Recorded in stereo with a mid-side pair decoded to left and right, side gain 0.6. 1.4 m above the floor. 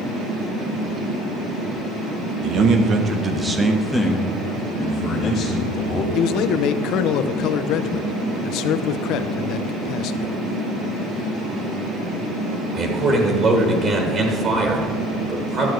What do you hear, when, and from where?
2.4 s a man speaking: 55° right, 1.6 m; by 6.0 s 50° left, 2.5 m
6.1 s a man speaking: 65° left, 0.6 m
12.7 s a man speaking: 35° right, 2 m